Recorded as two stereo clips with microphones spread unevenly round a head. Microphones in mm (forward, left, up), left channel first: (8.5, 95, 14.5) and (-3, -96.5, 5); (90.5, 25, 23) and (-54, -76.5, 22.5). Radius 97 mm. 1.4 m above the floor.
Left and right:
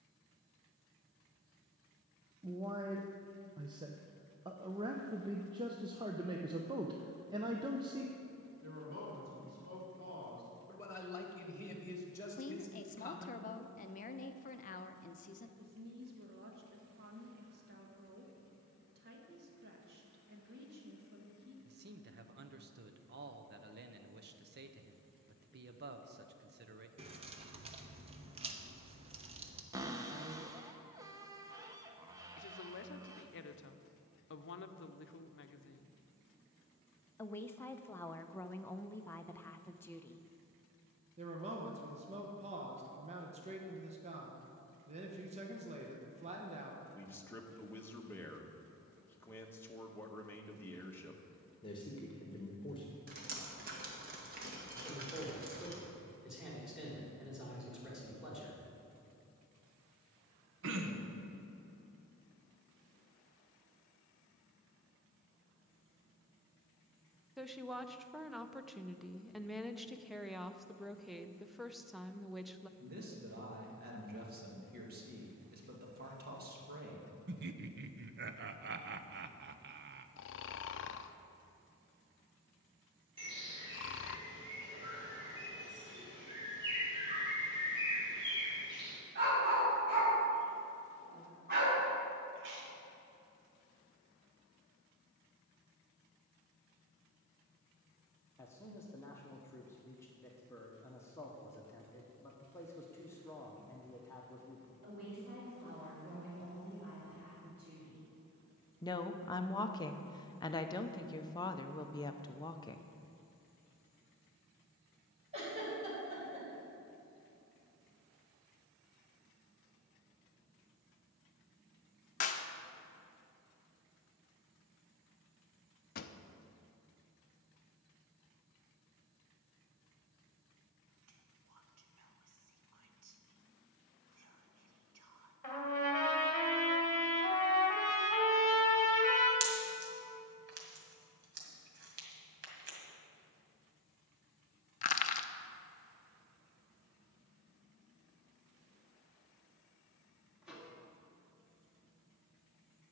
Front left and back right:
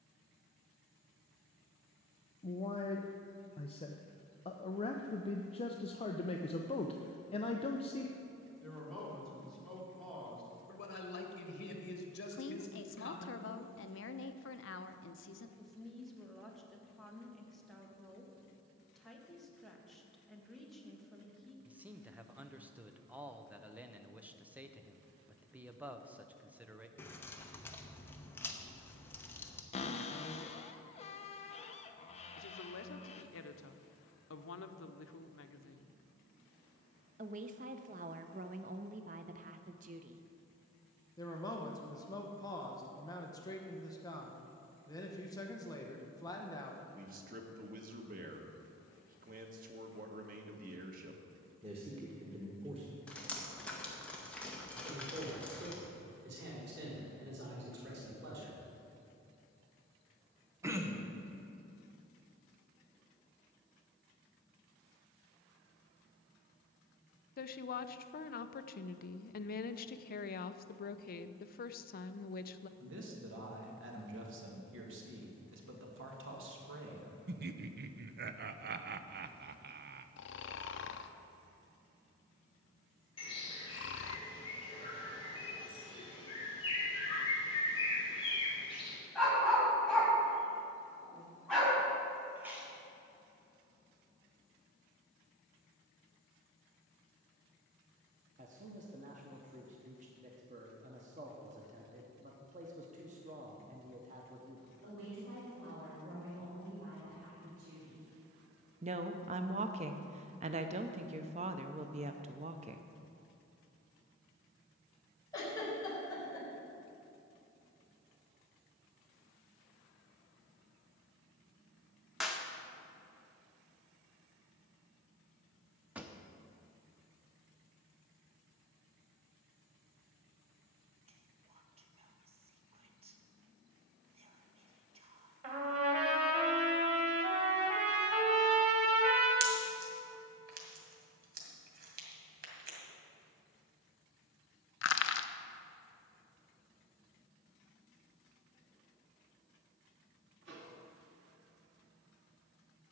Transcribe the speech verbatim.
Why, I said, a, a raft would be just as hard to make as a boat, and I don't see. There are moments when smoke paused. But what I like in him is just Clean his a small time. turbo and marinate for an hour in season. His knees were lodged upon a stout rope, tightly stretched and reaching for the He keys. seemed to have understood all that Olenin wished to say to him, but to be above such consideration. It is a letter to the editor of one of the little magazines. A wayside flower growing only by the path of duty. There were moments when the smoke paused and mounted straight into the sky. Then, a few seconds later, it flattened out. We stripped the Whizzer bare. He glanced toward what remained of the airship. Their secret had been enforced. He forward slowly, his hand extended and his eyes expressing pleasure. So she watched for an opportunity and managed to carry off the brocade the first time the witch left. This that I, Adam Jeffson, here see is but the far-tossed spray. As soon as the national troops reached Vicksburg, an assault was attempted, but the place was too strong and the attack was repulsed. A wayside flower growing only by the path of duty. No, I'm walking, and I don't think your father will be up to walking.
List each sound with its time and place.
2.4 s a man speaking: 25° right, 0.7 m
8.6 s a man speaking: 50° right, 4 m
10.7 s a man speaking: 10° left, 1.8 m
12.3 s a woman speaking: 40° left, 0.6 m
15.6 s a woman speaking: 55° right, 1.9 m
21.6 s a man speaking: 65° right, 0.9 m
27.0 s keys jangling: 40° right, 0.8 m
29.7 s a cupboard door: 20° right, 0.7 m
32.4 s a woman speaking: 55° left, 0.7 m
37.2 s a woman speaking: 165° left, 0.6 m
41.2 s a man speaking: 35° right, 1.1 m
46.9 s a man speaking: 165° left, 1.1 m
51.6 s a man speaking: 155° left, 1.3 m
53.1 s dripping: 50° right, 1.9 m
54.7 s a man speaking: straight behind, 4 m
60.6 s throat clearing: 70° right, 1.1 m
67.4 s a woman speaking: 5° right, 0.6 m
72.8 s a man speaking: 135° right, 2 m
77.3 s laughter: 120° right, 0.7 m
80.2 s snoring: 60° left, 0.5 m
83.2 s a bird: 25° right, 4 m
89.2 s a dog barking: 50° right, 4.5 m
92.3 s chewing: 65° right, 2.5 m
98.4 s a man speaking: 165° left, 1.1 m
104.8 s a woman speaking: 155° right, 4.5 m
108.8 s a woman speaking: 155° left, 0.6 m
115.3 s a giggle: 35° right, 4 m
122.2 s a clap: 125° left, 0.8 m
126.0 s a pop: 130° left, 0.6 m
131.1 s whispering: 90° right, 1.3 m
135.4 s a trumpet: 155° left, 2.5 m
139.4 s a pop: 120° right, 2.0 m
144.8 s crushing: 40° left, 0.6 m
150.4 s a microwave: straight behind, 2 m